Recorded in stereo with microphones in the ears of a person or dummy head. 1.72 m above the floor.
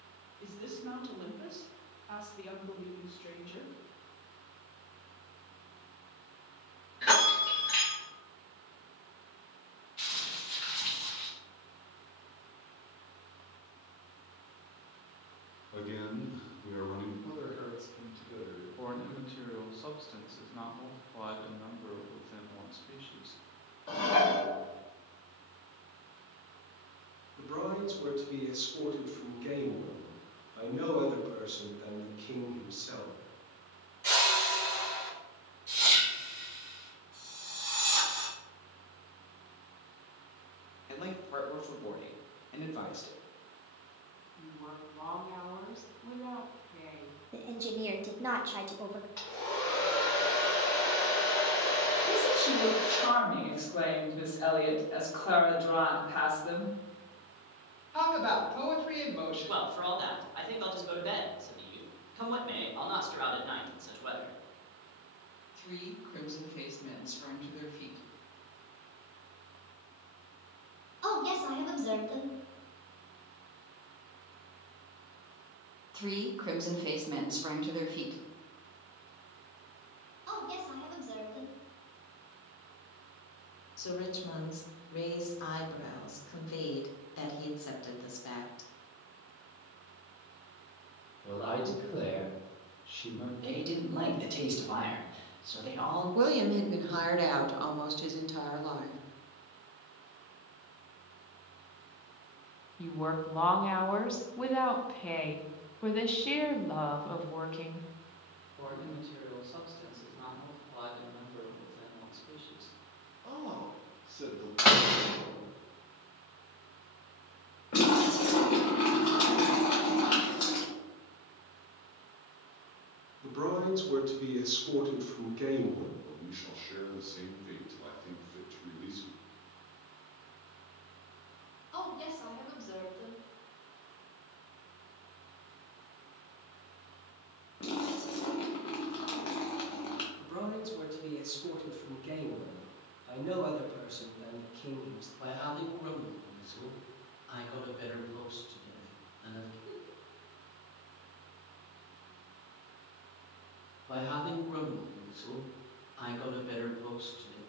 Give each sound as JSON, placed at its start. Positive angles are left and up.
{"t": 0.4, "sound": "a woman speaking", "side_deg": -70, "distance_m": 1.7}
{"t": 7.0, "sound": "a bell", "side_deg": 5, "distance_m": 1.2}
{"t": 10.0, "sound": "crumpling", "side_deg": 5, "distance_m": 1.6}
{"t": 15.7, "sound": "a man speaking", "side_deg": 50, "distance_m": 0.7}
{"t": 17.2, "sound": "a man speaking", "side_deg": 20, "distance_m": 1.9}
{"t": 18.8, "sound": "a man speaking", "side_deg": 5, "distance_m": 0.7}
{"t": 23.9, "sound": "dishes clattering", "side_deg": 25, "distance_m": 1.3}
{"t": 27.4, "sound": "a man speaking", "side_deg": -60, "distance_m": 1.3}
{"t": 34.0, "sound": "a whoosh", "side_deg": -15, "distance_m": 1.4}
{"t": 40.9, "sound": "a man speaking", "side_deg": 35, "distance_m": 0.7}
{"t": 44.4, "sound": "a woman speaking", "side_deg": 5, "distance_m": 1.4}
{"t": 47.3, "sound": "a woman speaking", "side_deg": -15, "distance_m": 0.5}
{"t": 49.2, "sound": "a hair dryer", "side_deg": 15, "distance_m": 1.1}
{"t": 52.1, "sound": "a woman speaking", "side_deg": 30, "distance_m": 1.6}
{"t": 57.9, "sound": "a woman speaking", "side_deg": 5, "distance_m": 1.4}
{"t": 59.5, "sound": "a man speaking", "side_deg": -80, "distance_m": 1.2}
{"t": 65.5, "sound": "a woman speaking", "side_deg": 40, "distance_m": 1.5}
{"t": 71.0, "sound": "a woman speaking", "side_deg": -60, "distance_m": 2.0}
{"t": 75.9, "sound": "a woman speaking", "side_deg": -15, "distance_m": 0.6}
{"t": 80.3, "sound": "a woman speaking", "side_deg": -65, "distance_m": 1.1}
{"t": 83.8, "sound": "a woman speaking", "side_deg": 70, "distance_m": 0.9}
{"t": 91.2, "sound": "a woman speaking", "side_deg": 5, "distance_m": 1.0}
{"t": 93.4, "sound": "a man speaking", "side_deg": -50, "distance_m": 1.1}
{"t": 96.2, "sound": "a woman speaking", "side_deg": -75, "distance_m": 0.7}
{"t": 102.8, "sound": "a woman speaking", "side_deg": 10, "distance_m": 0.5}
{"t": 108.6, "sound": "a man speaking", "side_deg": -30, "distance_m": 1.8}
{"t": 113.2, "sound": "a man speaking", "side_deg": -35, "distance_m": 0.6}
{"t": 114.6, "sound": "a door slam", "side_deg": 10, "distance_m": 1.6}
{"t": 117.7, "sound": "a splash", "side_deg": 45, "distance_m": 1.8}
{"t": 123.2, "sound": "a man speaking", "side_deg": -70, "distance_m": 1.1}
{"t": 126.0, "sound": "a man speaking", "side_deg": -50, "distance_m": 1.9}
{"t": 131.7, "sound": "a woman speaking", "side_deg": 65, "distance_m": 1.9}
{"t": 137.6, "sound": "a splash", "side_deg": 30, "distance_m": 0.5}
{"t": 140.2, "sound": "a man speaking", "side_deg": -85, "distance_m": 1.4}
{"t": 145.2, "sound": "a man speaking", "side_deg": 65, "distance_m": 1.7}
{"t": 149.7, "sound": "a giggle", "side_deg": -20, "distance_m": 0.8}
{"t": 153.9, "sound": "a man speaking", "side_deg": 10, "distance_m": 1.3}